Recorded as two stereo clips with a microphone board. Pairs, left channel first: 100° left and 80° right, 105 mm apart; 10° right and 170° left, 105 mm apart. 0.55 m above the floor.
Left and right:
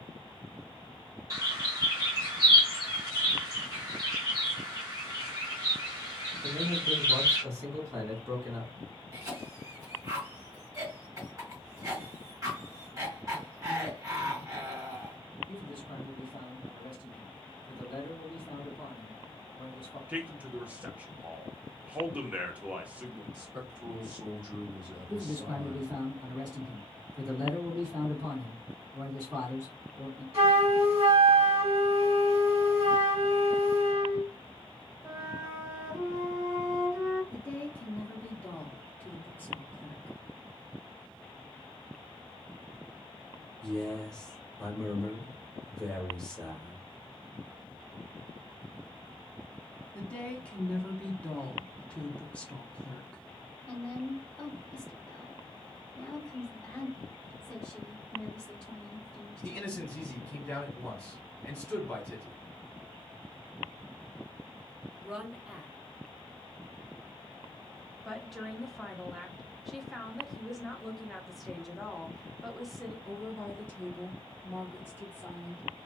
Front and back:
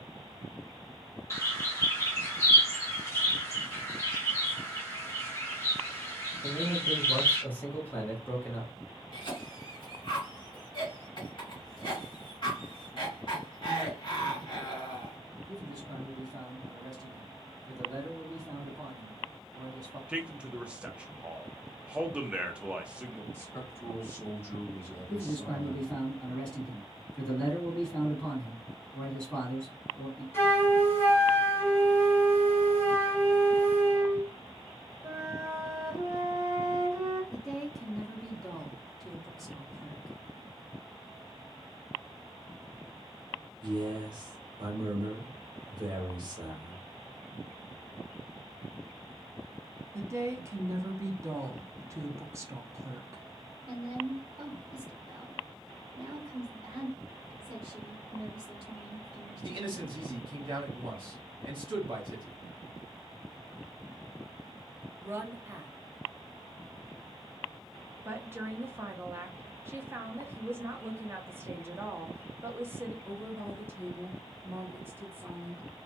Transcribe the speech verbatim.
To me, it involves a single planet broken up. Take them to the reception hall. Hold them there till I signal the spectral soldier is on his side. This crime will be found on arresting him, for the letter will be found upon him, or in his father's, or in... The day can never be dull to a principal clerk. Yes, I murmur, very sad. The day can never be dull to a bookstall clerk. And then, oh, Mister Bell, now comes the bad, said she, nervously turning her fingers. The innocent Zizi came down at once and stood by Titty. Run act. But during the final act, she found that he was not looking at the stage at all, but was sitting over by the table. Margaret stood silent.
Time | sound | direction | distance
1.3 | a bird | 55° right | 1.5 m
6.4 | a man speaking | 65° right | 0.9 m
9.1 | a cough | 35° right | 1.8 m
15.5 | a man speaking | 135° left | 1.1 m
20.1 | a man speaking | 125° right | 0.6 m
23.3 | a man speaking | 70° right | 1.4 m
25.1 | a man speaking | 90° right | 1.6 m
30.3 | a flute | 80° right | 1.1 m
35.0 | a flute | 105° right | 1.5 m
37.3 | a woman speaking | 70° left | 0.6 m
43.6 | a man speaking | straight behind | 1.4 m
49.9 | a woman speaking | 165° left | 0.6 m
53.7 | a woman speaking | 170° left | 1.3 m
59.4 | a man speaking | 170° left | 1.6 m
65.0 | a woman speaking | 145° right | 0.6 m
68.0 | a woman speaking | 170° right | 0.6 m
73.0 | a woman speaking | 130° left | 1.2 m